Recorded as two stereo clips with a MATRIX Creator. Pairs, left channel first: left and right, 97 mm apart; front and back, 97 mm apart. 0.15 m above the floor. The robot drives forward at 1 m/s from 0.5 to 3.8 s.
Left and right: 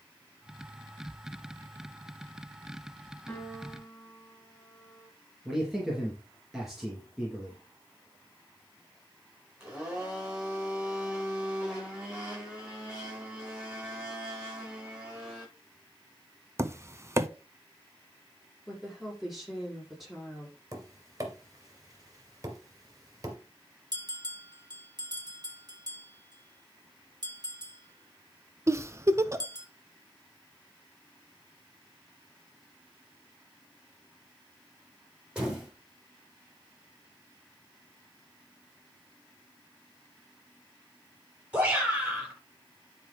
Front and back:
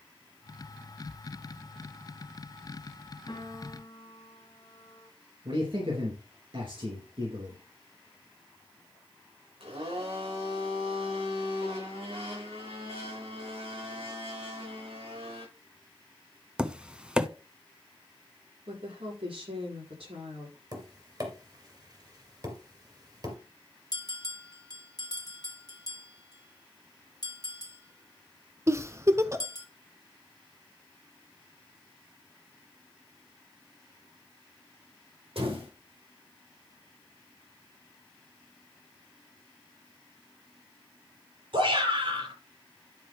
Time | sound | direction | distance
3.3 | a piano | 15° left | 2.5 m
5.5 | a man speaking | 175° right | 3.5 m
9.6 | a blender | 170° right | 6.5 m
16.6 | tapping | 110° right | 0.6 m
18.7 | a woman speaking | 175° right | 6.5 m
20.7 | tapping | 140° right | 2.5 m
23.9 | a bell | 45° right | 1.4 m
28.7 | a giggle | 135° right | 0.6 m
35.4 | a door slam | 170° right | 5.5 m
41.5 | a shout | 165° right | 4 m